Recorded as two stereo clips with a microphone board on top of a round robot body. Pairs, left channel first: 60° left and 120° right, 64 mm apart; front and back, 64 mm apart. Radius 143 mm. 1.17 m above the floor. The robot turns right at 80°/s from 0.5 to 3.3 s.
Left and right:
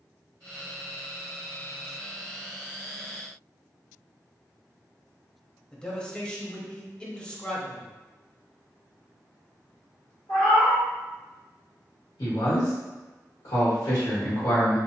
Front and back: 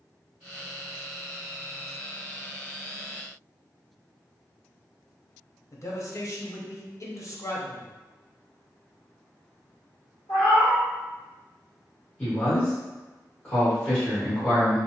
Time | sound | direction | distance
5.7 | a man speaking | 10° right | 0.9 m
10.3 | a cat meowing | 15° left | 0.5 m
12.2 | a man speaking | 70° left | 1.4 m